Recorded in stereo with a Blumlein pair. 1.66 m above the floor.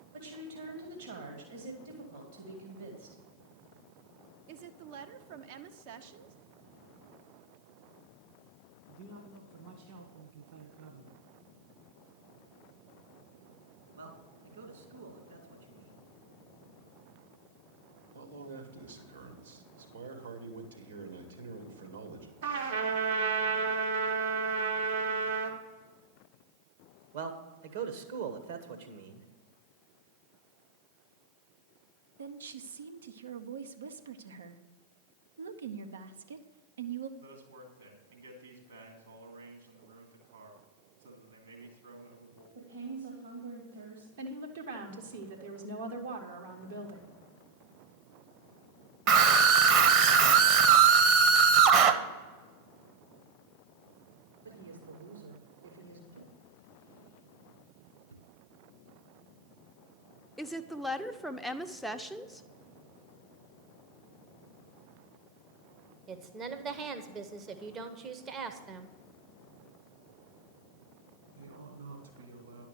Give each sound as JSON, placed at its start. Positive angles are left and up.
{"t": 0.1, "sound": "a woman speaking", "azimuth_deg": -70, "distance_m": 2.5}
{"t": 4.5, "sound": "a woman speaking", "azimuth_deg": -50, "distance_m": 0.9}
{"t": 8.9, "sound": "a man speaking", "azimuth_deg": -50, "distance_m": 1.7}
{"t": 13.9, "sound": "a man speaking", "azimuth_deg": -60, "distance_m": 2.5}
{"t": 18.1, "sound": "a man speaking", "azimuth_deg": -70, "distance_m": 2.0}
{"t": 22.4, "sound": "a trumpet", "azimuth_deg": -65, "distance_m": 1.4}
{"t": 27.1, "sound": "a man speaking", "azimuth_deg": -55, "distance_m": 1.4}
{"t": 32.2, "sound": "a woman speaking", "azimuth_deg": -70, "distance_m": 0.9}
{"t": 37.2, "sound": "a man speaking", "azimuth_deg": -65, "distance_m": 3.0}
{"t": 42.5, "sound": "a woman speaking", "azimuth_deg": -65, "distance_m": 2.0}
{"t": 44.2, "sound": "a woman speaking", "azimuth_deg": -65, "distance_m": 1.6}
{"t": 49.1, "sound": "a scream", "azimuth_deg": -35, "distance_m": 1.2}
{"t": 54.4, "sound": "a woman speaking", "azimuth_deg": -70, "distance_m": 4.0}
{"t": 56.1, "sound": "a drawer", "azimuth_deg": -65, "distance_m": 3.0}
{"t": 60.4, "sound": "a woman speaking", "azimuth_deg": 0, "distance_m": 0.8}
{"t": 66.1, "sound": "a woman speaking", "azimuth_deg": -25, "distance_m": 1.0}
{"t": 71.3, "sound": "a man speaking", "azimuth_deg": -65, "distance_m": 2.5}